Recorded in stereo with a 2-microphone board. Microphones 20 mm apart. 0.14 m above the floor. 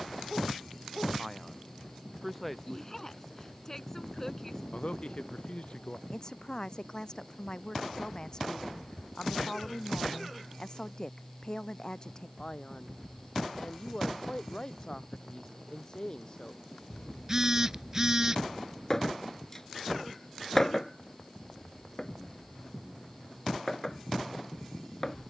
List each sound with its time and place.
1.2 s a man speaking: 10° left (ahead or behind)
2.7 s a woman speaking: 15° left (ahead or behind)
4.7 s a man speaking: 50° left (ahead or behind)
6.1 s a woman speaking: 40° left (ahead or behind)
12.4 s a man speaking: 40° left (ahead or behind)
17.3 s a phone buzzing: 30° right (ahead or behind)
18.9 s a clink: 25° left (ahead or behind)